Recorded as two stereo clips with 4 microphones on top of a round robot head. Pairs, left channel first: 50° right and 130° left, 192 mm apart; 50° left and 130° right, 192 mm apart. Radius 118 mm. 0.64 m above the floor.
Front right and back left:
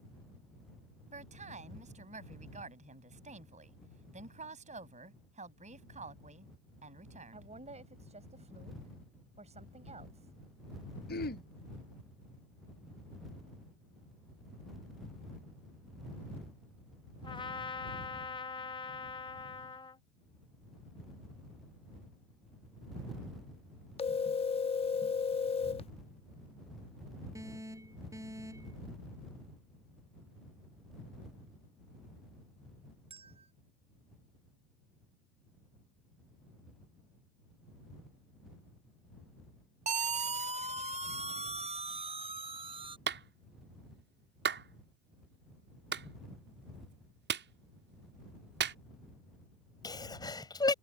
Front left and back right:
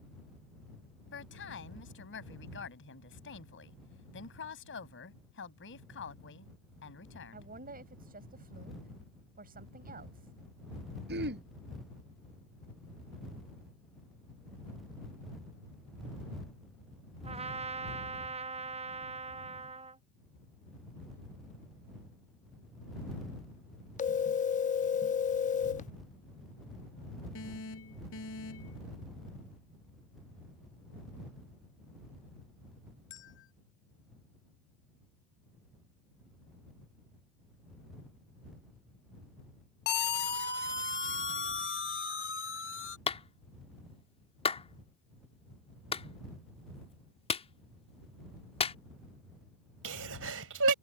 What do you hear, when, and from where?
1.1 s a woman speaking: 75° left
7.3 s a woman speaking: 175° right
11.1 s throat clearing: 90° right
17.2 s a trumpet: 100° right
24.0 s a phone ringing: 5° left
27.4 s an alarm: 55° left
33.1 s a bell: 70° left
39.9 s a siren: 80° left; by 43.0 s 65° left
43.1 s a clap: 110° left
49.8 s a sneeze: 120° right